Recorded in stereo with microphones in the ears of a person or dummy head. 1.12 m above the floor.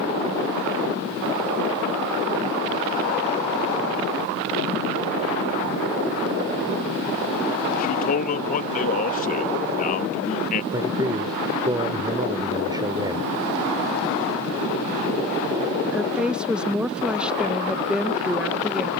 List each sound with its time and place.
7.7 s a man speaking: 45° left (ahead or behind)
10.7 s a man speaking: 15° right (ahead or behind)
15.9 s a woman speaking: 5° right (ahead or behind)